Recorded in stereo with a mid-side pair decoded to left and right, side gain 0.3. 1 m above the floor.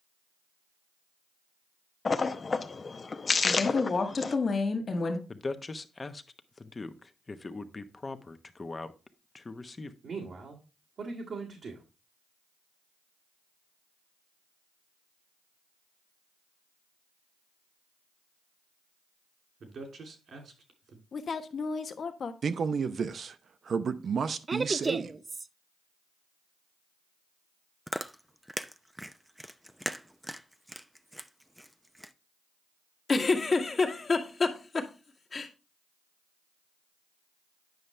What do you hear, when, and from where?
2.0 s a splash: 45° left, 0.8 m
3.4 s a woman speaking: 60° left, 1.9 m
5.3 s a man speaking: 35° left, 1.0 m
10.0 s a man speaking: 70° right, 1.9 m
19.6 s a man speaking: 70° right, 3 m
21.1 s a woman speaking: 60° left, 1.1 m
22.4 s a man speaking: 60° right, 0.7 m
24.5 s a woman speaking: 35° right, 0.6 m
27.9 s chewing: 5° right, 0.6 m
33.1 s a giggle: 45° left, 1.7 m